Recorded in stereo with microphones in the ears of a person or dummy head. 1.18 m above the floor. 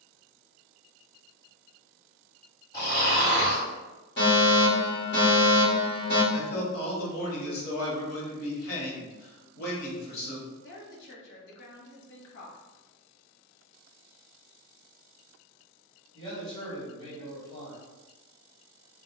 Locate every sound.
2.7 s snoring: 25° left (ahead or behind), 1.4 m
4.2 s a fire alarm: 25° left (ahead or behind), 1.6 m
6.3 s a man speaking: 45° left (ahead or behind), 0.9 m
10.6 s a woman speaking: 60° left (ahead or behind), 0.8 m
16.1 s a man speaking: 35° left (ahead or behind), 1.5 m